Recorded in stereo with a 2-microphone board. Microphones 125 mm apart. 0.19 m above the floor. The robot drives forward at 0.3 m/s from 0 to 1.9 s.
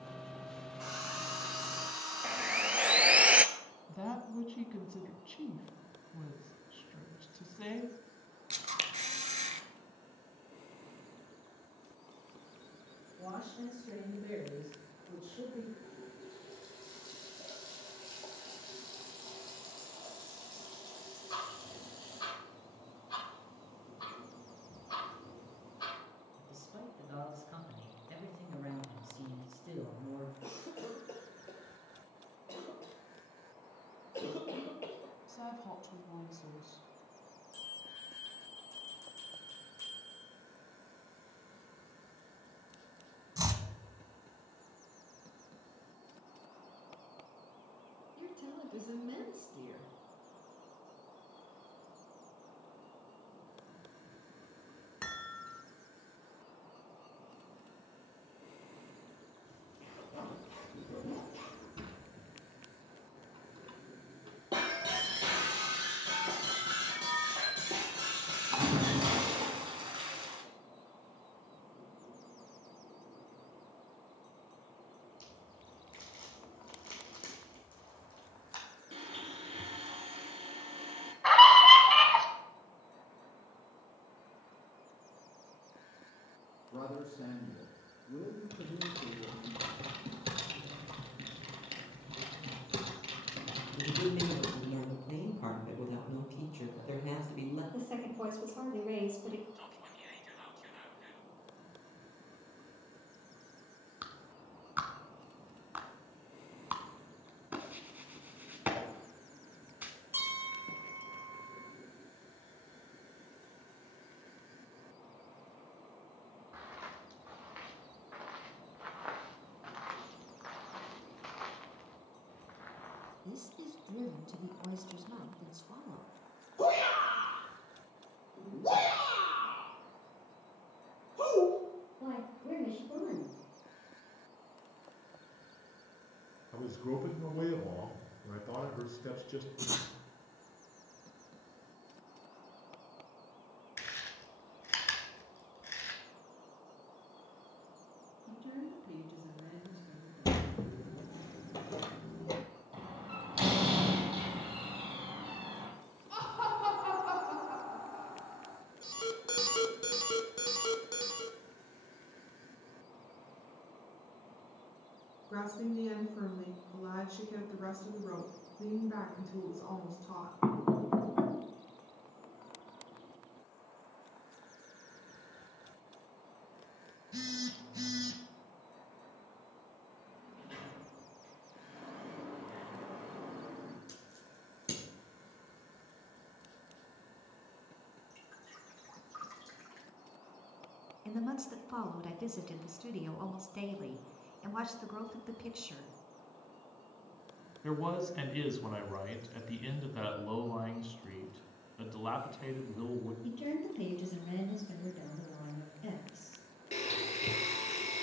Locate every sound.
0.8 s a drill: 5° right (ahead or behind), 8.5 m
2.2 s sawing: 10° right (ahead or behind), 0.6 m
3.9 s a woman speaking: 10° left (ahead or behind), 1.5 m
8.5 s a camera shutter: 70° right (ahead or behind), 0.9 m
13.2 s a woman speaking: 15° right (ahead or behind), 7.5 m
15.8 s a running tap: 35° left (ahead or behind), 4 m
21.3 s ticking: 35° left (ahead or behind), 7.5 m
26.4 s a man speaking: 25° right (ahead or behind), 3 m
30.4 s a cough: 20° left (ahead or behind), 3.5 m
35.3 s a woman speaking: 30° left (ahead or behind), 1.5 m
37.5 s a bell: 30° left (ahead or behind), 7.5 m
43.4 s chopping: 35° right (ahead or behind), 1.0 m
48.2 s a woman speaking: 40° right (ahead or behind), 2.5 m
55.0 s a chime: 10° left (ahead or behind), 1.3 m
59.5 s a zipper: 65° left (ahead or behind), 4.5 m
61.8 s a sliding door: 45° right (ahead or behind), 1.5 m
64.5 s breaking glass: 35° right (ahead or behind), 3.5 m
68.5 s a splash: 45° right (ahead or behind), 2 m
75.2 s a crack: 45° left (ahead or behind), 4.5 m
78.9 s a blender: 55° right (ahead or behind), 1.2 m
81.2 s a scream: centre (ahead or behind), 1.4 m
86.7 s a man speaking: 35° left (ahead or behind), 7 m
88.5 s typing on a keyboard: 50° right (ahead or behind), 2 m
93.8 s a man speaking: 70° left (ahead or behind), 4.5 m
97.7 s a woman speaking: 15° right (ahead or behind), 5 m
99.5 s whispering: 5° right (ahead or behind), 1.1 m
104.0 s a clap: 15° right (ahead or behind), 1.6 m
110.1 s a bell: 20° right (ahead or behind), 2 m
116.5 s footsteps: 15° right (ahead or behind), 5 m; by 123.1 s 20° left (ahead or behind), 2 m
123.2 s a woman speaking: 35° right (ahead or behind), 1.4 m
126.6 s a shout: 45° left (ahead or behind), 7 m
132.0 s a woman speaking: 15° left (ahead or behind), 5.5 m
136.5 s a man speaking: 30° left (ahead or behind), 2.5 m
139.6 s writing: 25° right (ahead or behind), 1.3 m
143.8 s chewing: 20° left (ahead or behind), 1.7 m
148.3 s a woman speaking: 55° right (ahead or behind), 3 m
150.2 s a sliding door: 30° left (ahead or behind), 1.1 m
152.7 s a door slam: 45° right (ahead or behind), 4.5 m
156.1 s laughter: 10° left (ahead or behind), 5.5 m
158.8 s an alarm: 35° left (ahead or behind), 1.1 m
165.3 s a woman speaking: 25° left (ahead or behind), 3 m
170.4 s knocking: 10° left (ahead or behind), 1.3 m
177.1 s a phone buzzing: 30° right (ahead or behind), 1.5 m
180.1 s a sliding door: 10° right (ahead or behind), 6 m
183.9 s scissors: 30° left (ahead or behind), 4 m
188.1 s dripping: centre (ahead or behind), 6 m
191.1 s a woman speaking: 5° right (ahead or behind), 1.9 m
197.6 s a man speaking: 5° left (ahead or behind), 1.6 m
203.2 s a woman speaking: 70° left (ahead or behind), 4.5 m
206.7 s a blender: 75° left (ahead or behind), 0.8 m